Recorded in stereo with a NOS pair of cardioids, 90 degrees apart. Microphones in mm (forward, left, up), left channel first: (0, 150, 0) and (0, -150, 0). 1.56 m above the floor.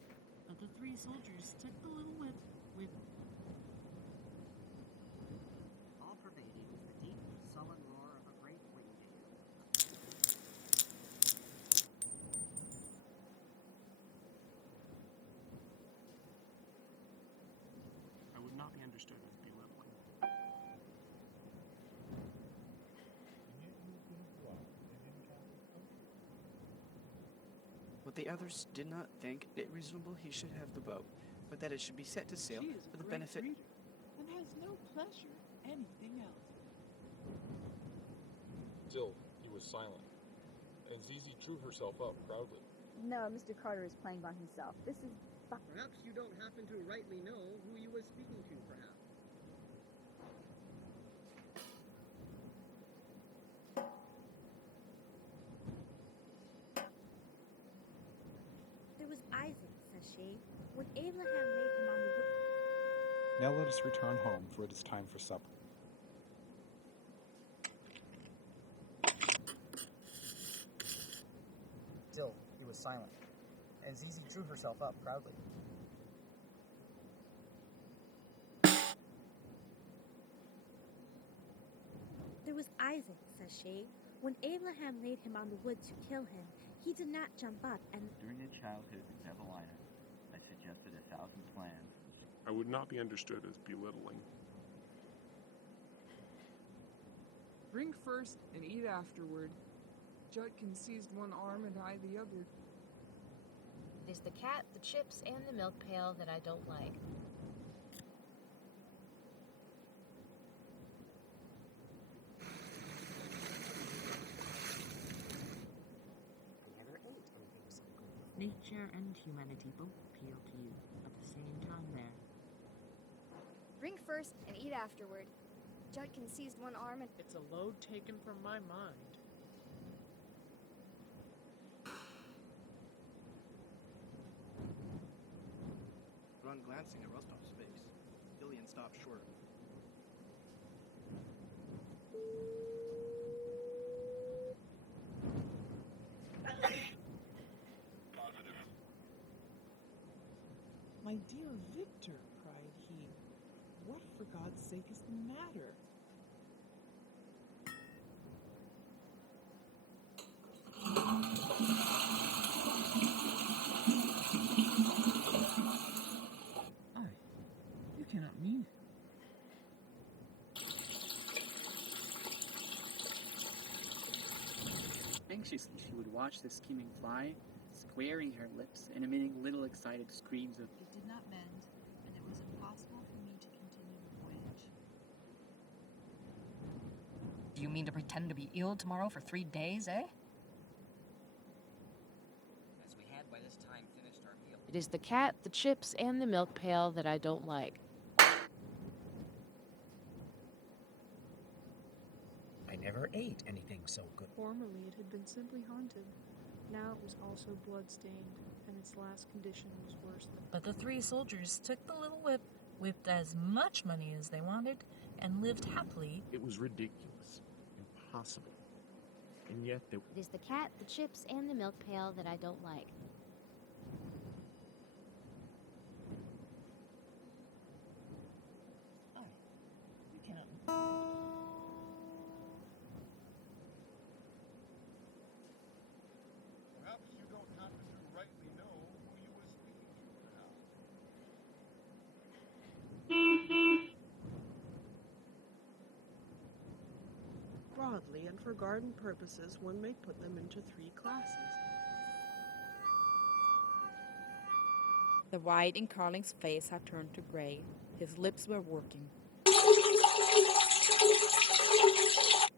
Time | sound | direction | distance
0.5 | a woman speaking | 45° right | ?
6.0 | a man speaking | 50° left | ?
9.7 | dripping | 40° left | ?
12.0 | a clink | 40° right | ?
18.3 | a man speaking | 55° right | ?
20.2 | a piano | 65° right | ?
23.5 | a man speaking | 25° right | ?
28.1 | a man speaking | straight ahead | ?
32.5 | a woman speaking | 65° left | ?
38.9 | a man speaking | 20° left | ?
43.0 | a woman speaking | 10° left | ?
45.7 | a man speaking | 35° right | ?
51.6 | a snare drum | 55° right | ?
53.8 | a cupboard door | 25° left | ?
59.0 | a woman speaking | 30° left | ?
61.2 | a flute | 45° left | ?
63.4 | a man speaking | 20° left | ?
67.6 | crushing | 25° right | ?
69.5 | writing | 40° right | ?
72.1 | a man speaking | 10° right | ?
78.6 | a snare drum | 40° right | ?
82.5 | a woman speaking | 30° left | ?
88.2 | a man speaking | 5° right | ?
92.5 | a man speaking | 55° left | ?
97.7 | a woman speaking | 60° right | ?
104.0 | a woman speaking | 60° left | ?
107.9 | tearing paper | 35° left | ?
112.4 | breathing | 35° right | ?
116.6 | a woman speaking | 10° left | ?
118.4 | a woman speaking | 35° left | ?
123.8 | a woman speaking | straight ahead | ?
127.2 | a woman speaking | 40° left | ?
131.8 | a gunshot | straight ahead | ?
136.4 | a man speaking | 65° left | ?
142.1 | an alarm | 5° left | ?
146.4 | a sneeze | 35° right | ?
148.1 | a man speaking | 40° right | ?
151.0 | a woman speaking | 20° left | ?
157.7 | hammering | 65° left | ?
160.2 | a toilet flushing | 60° right | ?
166.9 | a woman speaking | 35° right | ?
170.6 | a running tap | 15° left | ?
175.3 | a man speaking | 45° right | ?
180.8 | a woman speaking | 55° left | ?
187.6 | a man speaking | straight ahead | ?
192.8 | a man speaking | 65° left | ?
194.7 | a woman speaking | straight ahead | ?
198.2 | a clap | 50° right | ?
202.7 | a woman speaking | 35° left | ?
204.4 | a woman speaking | 40° right | ?
210.5 | a woman speaking | 50° right | ?
216.3 | a man speaking | 55° left | ?
220.1 | a woman speaking | 70° left | ?
229.2 | a woman speaking | 25° right | ?
230.7 | a guitar | 45° left | ?
236.8 | a man speaking | 40° left | ?
243.1 | a car horn | 5° right | ?
247.8 | a woman speaking | 45° right | ?
251.0 | a flute | 35° right | ?
255.3 | a woman speaking | 25° left | ?
259.5 | dripping | 20° left | ?